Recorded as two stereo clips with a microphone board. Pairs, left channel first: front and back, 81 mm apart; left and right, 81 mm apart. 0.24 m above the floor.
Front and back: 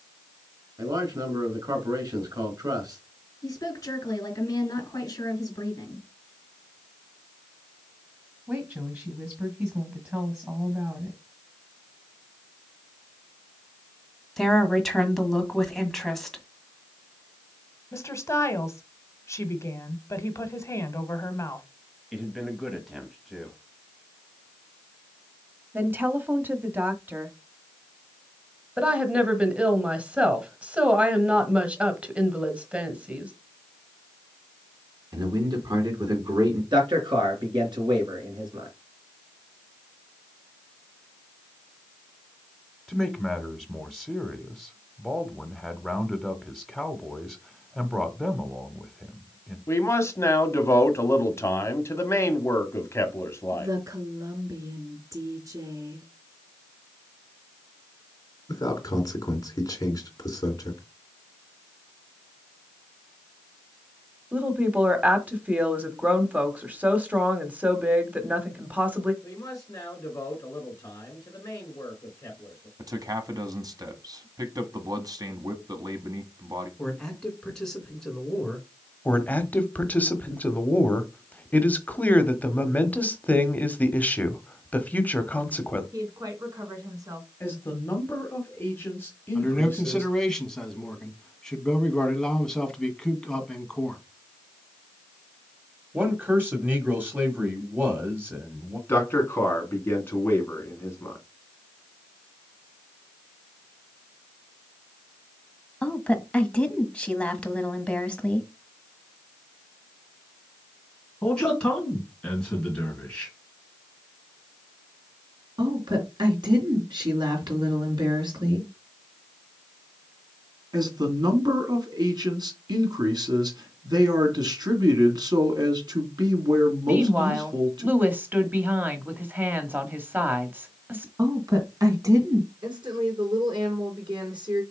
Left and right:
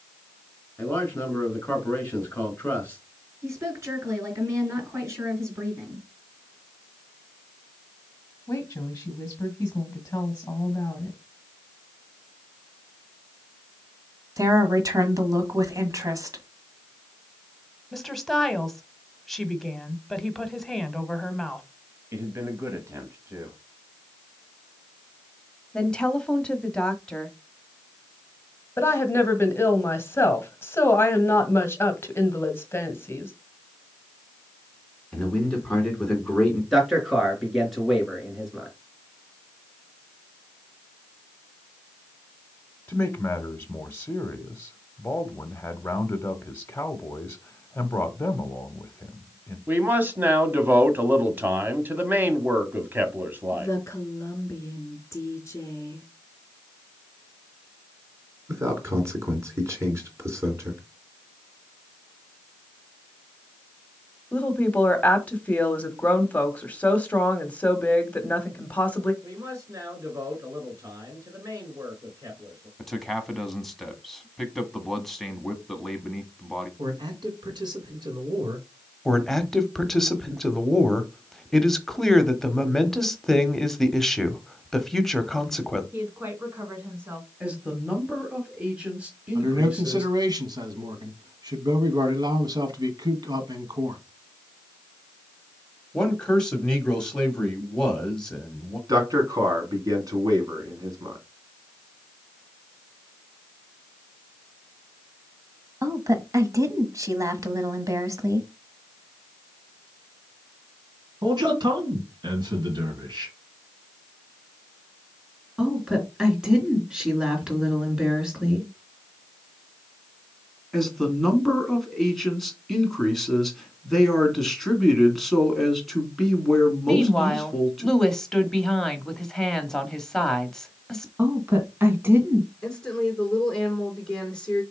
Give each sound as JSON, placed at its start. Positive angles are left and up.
{"t": 0.8, "sound": "a man speaking", "azimuth_deg": 155, "distance_m": 3.5}
{"t": 3.4, "sound": "a woman speaking", "azimuth_deg": -40, "distance_m": 3.0}
{"t": 8.5, "sound": "a woman speaking", "azimuth_deg": 130, "distance_m": 1.9}
{"t": 14.4, "sound": "a woman speaking", "azimuth_deg": -85, "distance_m": 1.7}
{"t": 17.9, "sound": "a woman speaking", "azimuth_deg": 5, "distance_m": 1.1}
{"t": 22.1, "sound": "a man speaking", "azimuth_deg": -90, "distance_m": 1.2}
{"t": 25.7, "sound": "a woman speaking", "azimuth_deg": 155, "distance_m": 1.0}
{"t": 28.8, "sound": "a woman speaking", "azimuth_deg": 120, "distance_m": 1.4}
{"t": 35.1, "sound": "a man speaking", "azimuth_deg": 170, "distance_m": 3.5}
{"t": 36.7, "sound": "a man speaking", "azimuth_deg": 180, "distance_m": 3.0}
{"t": 42.9, "sound": "a man speaking", "azimuth_deg": 95, "distance_m": 1.0}
{"t": 49.7, "sound": "a man speaking", "azimuth_deg": -35, "distance_m": 1.3}
{"t": 53.5, "sound": "a woman speaking", "azimuth_deg": 140, "distance_m": 3.5}
{"t": 58.5, "sound": "a man speaking", "azimuth_deg": -40, "distance_m": 3.0}
{"t": 64.3, "sound": "a woman speaking", "azimuth_deg": 135, "distance_m": 1.2}
{"t": 69.2, "sound": "a man speaking", "azimuth_deg": -45, "distance_m": 3.0}
{"t": 72.8, "sound": "a man speaking", "azimuth_deg": 175, "distance_m": 1.4}
{"t": 76.8, "sound": "a man speaking", "azimuth_deg": -80, "distance_m": 3.0}
{"t": 79.0, "sound": "a man speaking", "azimuth_deg": 15, "distance_m": 1.0}
{"t": 85.9, "sound": "a woman speaking", "azimuth_deg": -150, "distance_m": 2.5}
{"t": 87.4, "sound": "a man speaking", "azimuth_deg": -30, "distance_m": 1.6}
{"t": 89.3, "sound": "a man speaking", "azimuth_deg": -80, "distance_m": 1.6}
{"t": 95.9, "sound": "a man speaking", "azimuth_deg": 155, "distance_m": 1.4}
{"t": 98.9, "sound": "a man speaking", "azimuth_deg": -60, "distance_m": 2.5}
{"t": 105.8, "sound": "a woman speaking", "azimuth_deg": -70, "distance_m": 1.3}
{"t": 111.2, "sound": "a man speaking", "azimuth_deg": -80, "distance_m": 3.0}
{"t": 115.6, "sound": "a woman speaking", "azimuth_deg": -175, "distance_m": 4.0}
{"t": 120.7, "sound": "a man speaking", "azimuth_deg": 175, "distance_m": 2.5}
{"t": 126.9, "sound": "a woman speaking", "azimuth_deg": 165, "distance_m": 1.2}
{"t": 131.2, "sound": "a woman speaking", "azimuth_deg": -150, "distance_m": 2.0}
{"t": 132.6, "sound": "a woman speaking", "azimuth_deg": 170, "distance_m": 3.5}